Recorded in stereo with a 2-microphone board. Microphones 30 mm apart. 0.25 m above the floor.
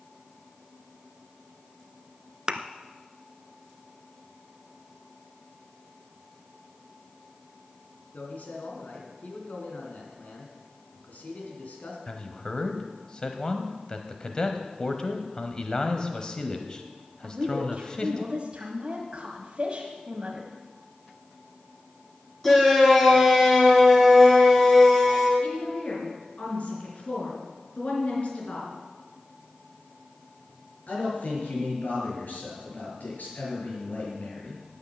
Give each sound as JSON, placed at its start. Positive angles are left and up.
{"t": 2.5, "sound": "a thud", "side_deg": -20, "distance_m": 0.6}
{"t": 8.1, "sound": "a man speaking", "side_deg": 60, "distance_m": 3.5}
{"t": 12.1, "sound": "a man speaking", "side_deg": 25, "distance_m": 1.1}
{"t": 17.2, "sound": "a woman speaking", "side_deg": -35, "distance_m": 1.7}
{"t": 22.4, "sound": "a shout", "side_deg": 10, "distance_m": 3.5}
{"t": 25.4, "sound": "a woman speaking", "side_deg": 45, "distance_m": 4.0}
{"t": 30.9, "sound": "a man speaking", "side_deg": 65, "distance_m": 5.5}